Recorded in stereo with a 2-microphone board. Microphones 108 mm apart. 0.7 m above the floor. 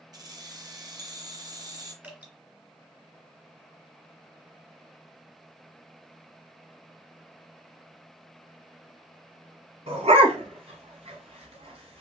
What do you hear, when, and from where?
0.1 s keys jangling: 35° right (ahead or behind), 0.6 m
2.0 s dripping: 15° right (ahead or behind), 1.9 m
9.9 s a dog barking: 70° right (ahead or behind), 1.5 m